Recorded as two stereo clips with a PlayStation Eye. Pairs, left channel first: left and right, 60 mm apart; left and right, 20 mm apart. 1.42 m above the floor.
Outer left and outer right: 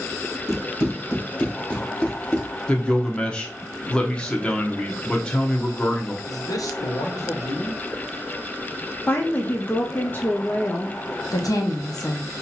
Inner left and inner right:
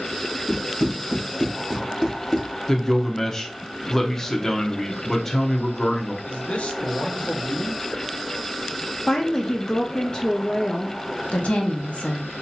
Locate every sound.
0.5 s running footsteps: 5° left (ahead or behind), 2.5 m; by 2.5 s 25° left (ahead or behind), 1.8 m
2.7 s a man speaking: 15° left (ahead or behind), 1.0 m
6.2 s a man speaking: 80° left, 1.1 m
9.1 s a woman speaking: 35° left (ahead or behind), 0.7 m
11.3 s a woman speaking: 85° left, 1.2 m